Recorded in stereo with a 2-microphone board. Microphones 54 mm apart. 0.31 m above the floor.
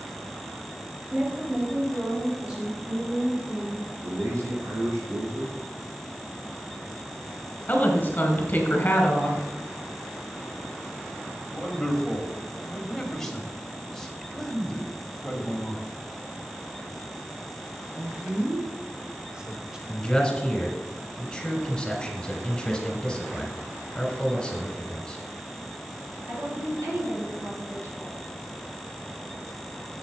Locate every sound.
1.1 s a woman speaking: 20° right (ahead or behind), 1.4 m
4.0 s a man speaking: 65° right (ahead or behind), 4.5 m
7.7 s a woman speaking: 35° left (ahead or behind), 2 m
11.5 s a man speaking: 10° left (ahead or behind), 1.6 m
17.9 s a man speaking: 10° right (ahead or behind), 0.9 m
19.9 s a man speaking: 10° left (ahead or behind), 1.8 m
26.3 s a woman speaking: 75° right (ahead or behind), 5 m